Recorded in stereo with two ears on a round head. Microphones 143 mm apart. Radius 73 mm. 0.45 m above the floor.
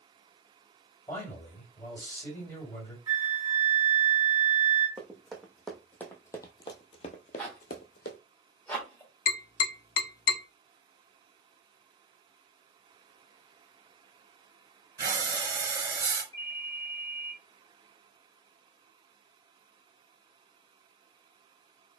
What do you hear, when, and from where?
1.1 s a man speaking: 15° left (ahead or behind), 2.5 m
3.1 s a flute: 25° right (ahead or behind), 2 m
5.0 s running footsteps: 5° right (ahead or behind), 1.5 m; by 8.2 s 65° left (ahead or behind), 1.0 m
7.4 s a zipper: 10° left (ahead or behind), 1.5 m
9.3 s tapping: 70° left (ahead or behind), 0.6 m
15.0 s breathing: 25° right (ahead or behind), 1.5 m
16.3 s a ringtone: 20° left (ahead or behind), 2.5 m